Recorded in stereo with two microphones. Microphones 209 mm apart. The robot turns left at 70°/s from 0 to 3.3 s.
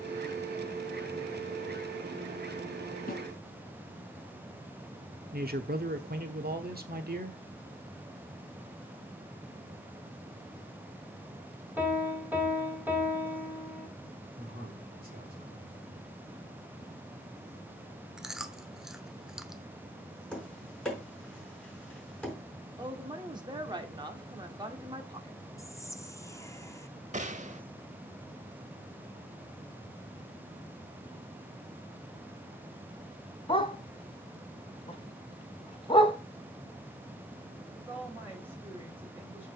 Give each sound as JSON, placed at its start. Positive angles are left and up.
{"t": 3.1, "sound": "a snare drum", "side_deg": 45, "distance_m": 2.5}
{"t": 5.3, "sound": "a man speaking", "side_deg": -50, "distance_m": 1.1}
{"t": 11.8, "sound": "a piano", "side_deg": -10, "distance_m": 2.0}
{"t": 14.4, "sound": "a man speaking", "side_deg": -45, "distance_m": 2.0}
{"t": 18.2, "sound": "chewing", "side_deg": 0, "distance_m": 0.8}
{"t": 20.3, "sound": "tapping", "side_deg": 5, "distance_m": 5.0}
{"t": 22.8, "sound": "a woman speaking", "side_deg": -20, "distance_m": 1.1}
{"t": 25.6, "sound": "whispering", "side_deg": 15, "distance_m": 0.7}
{"t": 27.1, "sound": "a gunshot", "side_deg": -35, "distance_m": 0.9}
{"t": 33.5, "sound": "a dog barking", "side_deg": 25, "distance_m": 0.9}
{"t": 37.8, "sound": "a woman speaking", "side_deg": -10, "distance_m": 1.7}